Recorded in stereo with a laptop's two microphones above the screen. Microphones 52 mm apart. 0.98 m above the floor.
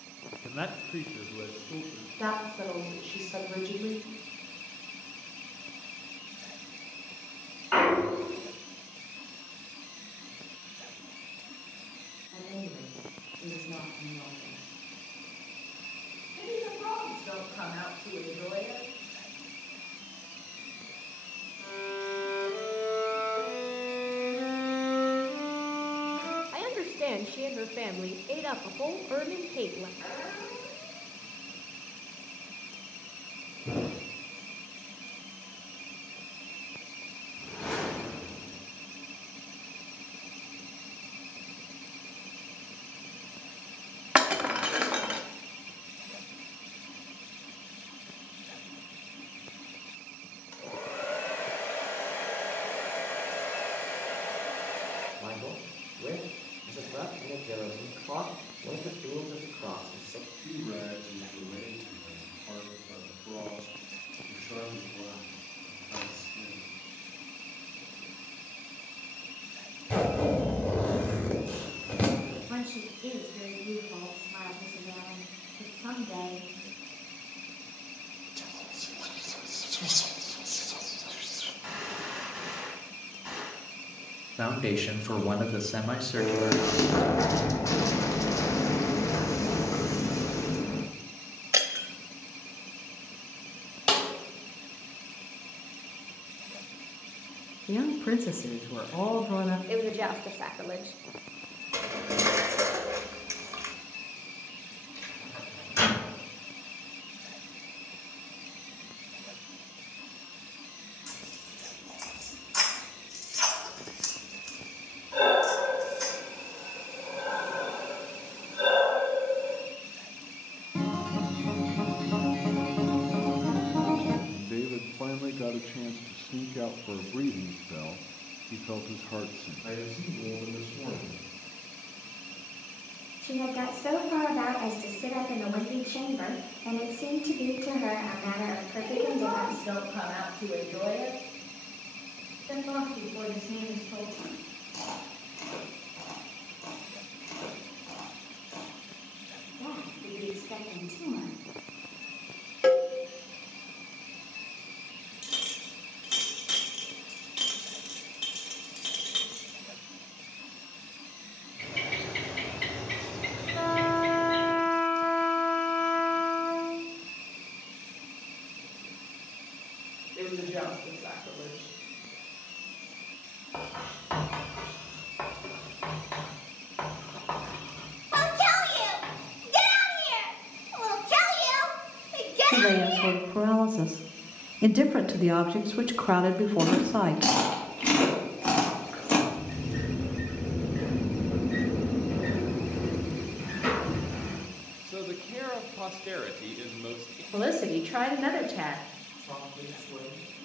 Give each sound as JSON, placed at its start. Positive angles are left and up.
{"t": 0.4, "sound": "a man speaking", "side_deg": -15, "distance_m": 0.5}
{"t": 2.2, "sound": "a woman speaking", "side_deg": -10, "distance_m": 1.6}
{"t": 7.7, "sound": "a clunk", "side_deg": 20, "distance_m": 1.9}
{"t": 12.3, "sound": "a woman speaking", "side_deg": 80, "distance_m": 2.0}
{"t": 16.4, "sound": "a woman speaking", "side_deg": 45, "distance_m": 1.7}
{"t": 21.6, "sound": "a violin", "side_deg": 70, "distance_m": 2.5}
{"t": 26.5, "sound": "a woman speaking", "side_deg": -30, "distance_m": 0.6}
{"t": 30.0, "sound": "a squeak", "side_deg": 45, "distance_m": 0.6}
{"t": 33.6, "sound": "a thud", "side_deg": 10, "distance_m": 4.0}
{"t": 37.4, "sound": "a whoosh", "side_deg": 15, "distance_m": 4.5}
{"t": 44.1, "sound": "breaking glass", "side_deg": -20, "distance_m": 0.6}
{"t": 50.5, "sound": "a hair dryer", "side_deg": 40, "distance_m": 1.4}
{"t": 55.2, "sound": "a man speaking", "side_deg": -25, "distance_m": 0.9}
{"t": 60.3, "sound": "a man speaking", "side_deg": 15, "distance_m": 1.6}
{"t": 65.9, "sound": "a crack", "side_deg": 35, "distance_m": 0.7}
{"t": 69.9, "sound": "a zipper", "side_deg": 25, "distance_m": 1.9}
{"t": 72.5, "sound": "a woman speaking", "side_deg": -30, "distance_m": 1.5}
{"t": 78.4, "sound": "whispering", "side_deg": 0, "distance_m": 0.7}
{"t": 81.6, "sound": "a gunshot", "side_deg": -10, "distance_m": 1.4}
{"t": 84.4, "sound": "a man speaking", "side_deg": 10, "distance_m": 0.8}
{"t": 86.2, "sound": "an explosion", "side_deg": 75, "distance_m": 0.8}
{"t": 91.5, "sound": "breaking glass", "side_deg": -65, "distance_m": 0.6}
{"t": 93.9, "sound": "a snare drum", "side_deg": 15, "distance_m": 2.5}
{"t": 97.7, "sound": "a woman speaking", "side_deg": 40, "distance_m": 0.7}
{"t": 99.7, "sound": "a woman speaking", "side_deg": -35, "distance_m": 0.6}
{"t": 101.7, "sound": "cutlery clinking", "side_deg": -60, "distance_m": 0.6}
{"t": 105.0, "sound": "a microwave", "side_deg": 55, "distance_m": 4.0}
{"t": 111.1, "sound": "tearing paper", "side_deg": 5, "distance_m": 1.6}
{"t": 115.1, "sound": "breathing", "side_deg": 25, "distance_m": 4.0}
{"t": 120.8, "sound": "a guitar", "side_deg": -5, "distance_m": 0.6}
{"t": 124.3, "sound": "a man speaking", "side_deg": 15, "distance_m": 0.6}
{"t": 129.6, "sound": "a man speaking", "side_deg": 40, "distance_m": 1.1}
{"t": 133.2, "sound": "a woman speaking", "side_deg": 45, "distance_m": 2.5}
{"t": 138.8, "sound": "a woman speaking", "side_deg": -20, "distance_m": 1.3}
{"t": 142.5, "sound": "a woman speaking", "side_deg": -5, "distance_m": 3.0}
{"t": 144.1, "sound": "chewing", "side_deg": 75, "distance_m": 1.4}
{"t": 149.6, "sound": "a woman speaking", "side_deg": 65, "distance_m": 2.0}
{"t": 152.6, "sound": "a cowbell", "side_deg": 15, "distance_m": 1.1}
{"t": 155.2, "sound": "a clink", "side_deg": -10, "distance_m": 0.9}
{"t": 161.6, "sound": "a bird", "side_deg": 15, "distance_m": 2.0}
{"t": 163.5, "sound": "a trumpet", "side_deg": 15, "distance_m": 0.7}
{"t": 170.2, "sound": "a woman speaking", "side_deg": 15, "distance_m": 3.0}
{"t": 173.5, "sound": "writing", "side_deg": 35, "distance_m": 2.0}
{"t": 178.1, "sound": "a shout", "side_deg": 40, "distance_m": 0.9}
{"t": 182.5, "sound": "a woman speaking", "side_deg": -25, "distance_m": 0.5}
{"t": 186.6, "sound": "chewing", "side_deg": 25, "distance_m": 1.4}
{"t": 189.3, "sound": "a sliding door", "side_deg": 20, "distance_m": 4.5}
{"t": 194.8, "sound": "a man speaking", "side_deg": -20, "distance_m": 0.5}
{"t": 197.3, "sound": "a woman speaking", "side_deg": -15, "distance_m": 0.8}
{"t": 199.2, "sound": "a man speaking", "side_deg": 65, "distance_m": 3.0}